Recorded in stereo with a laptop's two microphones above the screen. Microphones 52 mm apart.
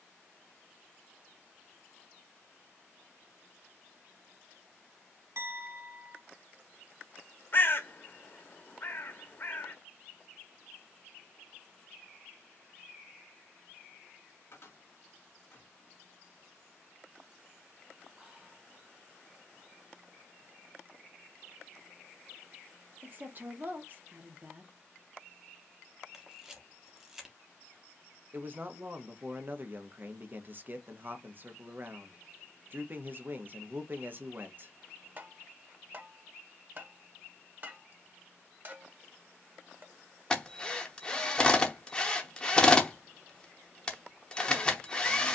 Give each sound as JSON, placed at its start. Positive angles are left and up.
{"t": 5.4, "sound": "a clink", "side_deg": -60, "distance_m": 0.9}
{"t": 7.5, "sound": "a bird", "side_deg": 45, "distance_m": 1.1}
{"t": 14.5, "sound": "a cupboard door", "side_deg": 60, "distance_m": 1.5}
{"t": 18.2, "sound": "whispering", "side_deg": -20, "distance_m": 0.8}
{"t": 23.0, "sound": "a woman speaking", "side_deg": -40, "distance_m": 0.9}
{"t": 26.1, "sound": "a camera shutter", "side_deg": -10, "distance_m": 0.9}
{"t": 28.3, "sound": "a man speaking", "side_deg": -40, "distance_m": 0.7}
{"t": 35.2, "sound": "tapping", "side_deg": -40, "distance_m": 0.9}
{"t": 40.3, "sound": "a drill", "side_deg": 20, "distance_m": 0.8}